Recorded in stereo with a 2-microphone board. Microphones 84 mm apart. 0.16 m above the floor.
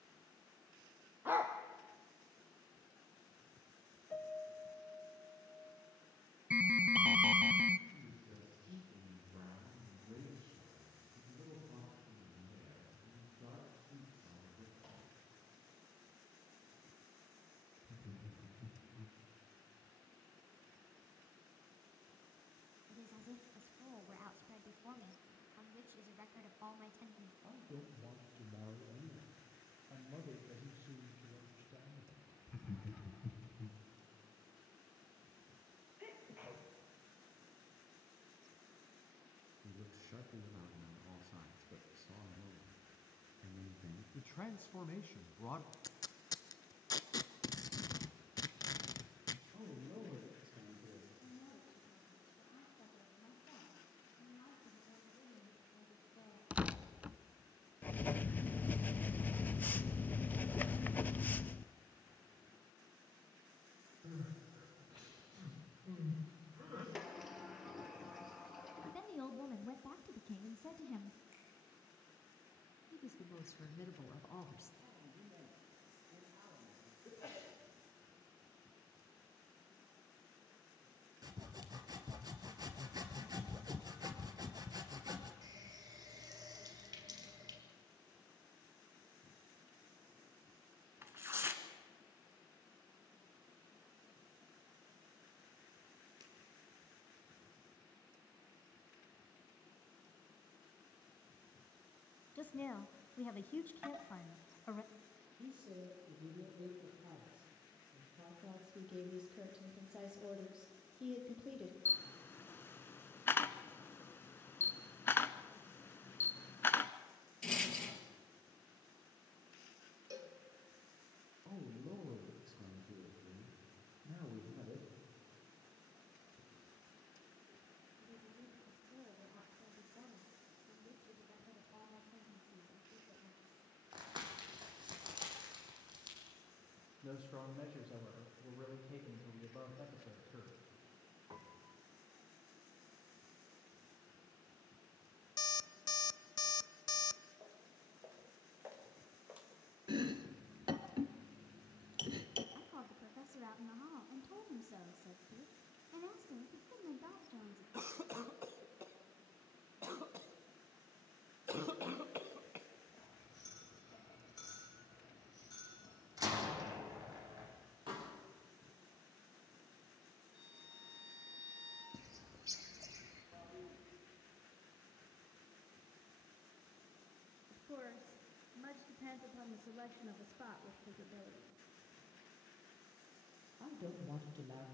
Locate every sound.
1.2 s a dog barking: 25° right (ahead or behind), 2.5 m
4.1 s a piano: 10° left (ahead or behind), 3 m
6.5 s an alarm: 15° right (ahead or behind), 0.7 m
7.9 s a man speaking: 85° right, 8.5 m
14.8 s a microwave: 5° left (ahead or behind), 10 m
17.8 s laughter: 15° right (ahead or behind), 4 m
22.9 s a woman speaking: 25° right (ahead or behind), 1.6 m
27.4 s a man speaking: 30° right (ahead or behind), 4.5 m
32.5 s laughter: 5° left (ahead or behind), 1.7 m
36.0 s a sneeze: 20° right (ahead or behind), 4.5 m
39.6 s a man speaking: 40° right (ahead or behind), 2.5 m
44.1 s a man speaking: 20° left (ahead or behind), 1.1 m
45.7 s tape being pulled: 50° left (ahead or behind), 0.8 m
49.5 s a man speaking: 80° right, 7.5 m
51.2 s a woman speaking: 45° left (ahead or behind), 7 m
56.5 s tearing paper: 15° right (ahead or behind), 0.7 m
57.8 s writing: 20° left (ahead or behind), 0.5 m
64.0 s crying: 55° right (ahead or behind), 10 m
67.0 s a sliding door: 5° right (ahead or behind), 2.5 m
68.9 s a woman speaking: 10° left (ahead or behind), 1.2 m
71.3 s a finger snap: 30° right (ahead or behind), 7.5 m
72.9 s a woman speaking: 35° left (ahead or behind), 2 m
74.8 s a man speaking: 45° right (ahead or behind), 3 m
77.0 s a sneeze: 35° left (ahead or behind), 8.5 m
81.2 s sawing: 50° right (ahead or behind), 2 m
85.4 s a running tap: 50° right (ahead or behind), 3 m
91.0 s tearing paper: 30° right (ahead or behind), 2 m
96.2 s a finger snap: 50° right (ahead or behind), 3 m
102.3 s a woman speaking: 20° left (ahead or behind), 1.1 m
103.8 s tapping: 20° right (ahead or behind), 9 m
105.4 s a man speaking: 70° right (ahead or behind), 5 m
108.4 s a woman speaking: 10° right (ahead or behind), 4.5 m
111.8 s a camera shutter: 25° left (ahead or behind), 1.0 m
117.4 s a rattle: 10° left (ahead or behind), 3.5 m
120.1 s a cowbell: 45° right (ahead or behind), 2.0 m
121.5 s a man speaking: 55° right (ahead or behind), 5.5 m
128.0 s a woman speaking: 30° right (ahead or behind), 3 m
133.9 s crumpling: 65° right (ahead or behind), 4.5 m
137.0 s a man speaking: 15° right (ahead or behind), 5 m
141.3 s a piano: 60° right (ahead or behind), 3 m
145.4 s an alarm clock: 50° left (ahead or behind), 0.6 m
147.4 s footsteps: 45° right (ahead or behind), 5.5 m; by 149.5 s 15° right (ahead or behind), 3.5 m
149.9 s chopping: 65° right (ahead or behind), 1.2 m
152.6 s a woman speaking: 45° right (ahead or behind), 1.7 m
157.7 s a cough: 30° right (ahead or behind), 1.5 m
162.9 s cutlery clinking: 50° left (ahead or behind), 7 m
166.2 s a door slam: 45° right (ahead or behind), 5 m
167.9 s a pop: 80° right, 9.5 m
170.3 s a violin: 55° left (ahead or behind), 5 m
171.9 s a bird: 40° right (ahead or behind), 1.8 m
173.3 s a toilet flushing: 45° right (ahead or behind), 5.5 m
177.5 s a woman speaking: 30° right (ahead or behind), 2 m
183.6 s a man speaking: 55° right (ahead or behind), 4 m